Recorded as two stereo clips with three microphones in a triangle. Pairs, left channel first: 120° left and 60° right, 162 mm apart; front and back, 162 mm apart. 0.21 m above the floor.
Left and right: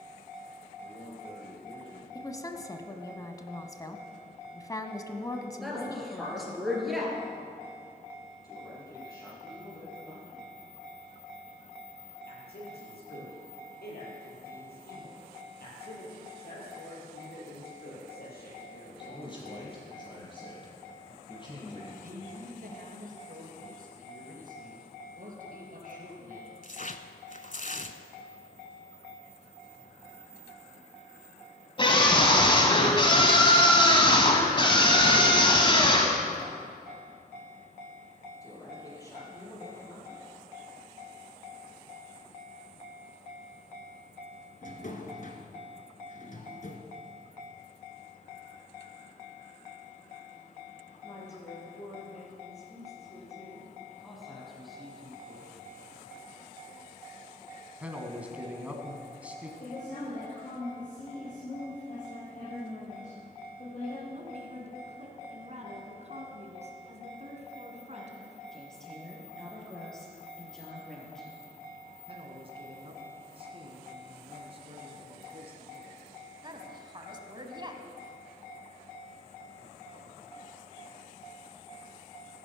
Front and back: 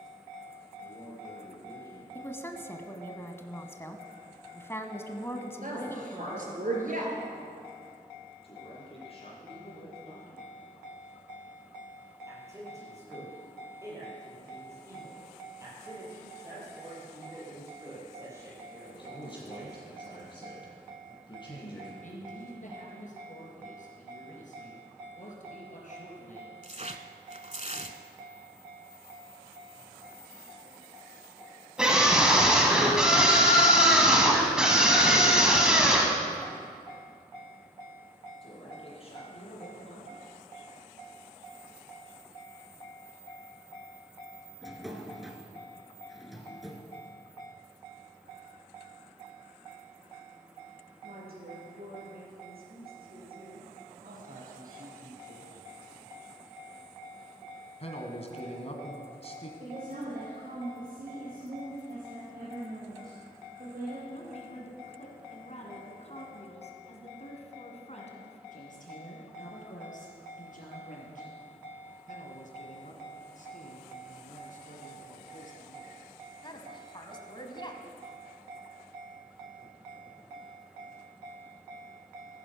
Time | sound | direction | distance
0.8 | a man speaking | 65° left | 6 m
2.1 | a woman speaking | 65° left | 1.3 m
5.6 | a woman speaking | 150° right | 4.5 m
8.4 | a man speaking | 50° left | 7.5 m
12.3 | a man speaking | 110° left | 6.5 m
18.9 | a man speaking | 60° left | 6.5 m
22.0 | a man speaking | 35° right | 4.5 m
26.6 | tearing paper | 145° left | 0.8 m
31.8 | a scream | 100° left | 1.5 m
38.4 | a man speaking | 50° left | 6 m
44.6 | a drawer | 90° left | 1.8 m
51.0 | a woman speaking | 165° left | 6 m
54.0 | a man speaking | 150° right | 6 m
57.8 | a man speaking | 20° left | 2 m
59.6 | a woman speaking | 155° left | 5 m
64.1 | a woman speaking | 30° right | 2.5 m
68.5 | a woman speaking | 35° left | 5 m
72.1 | a man speaking | 15° right | 2.5 m
76.4 | a woman speaking | 30° right | 1.6 m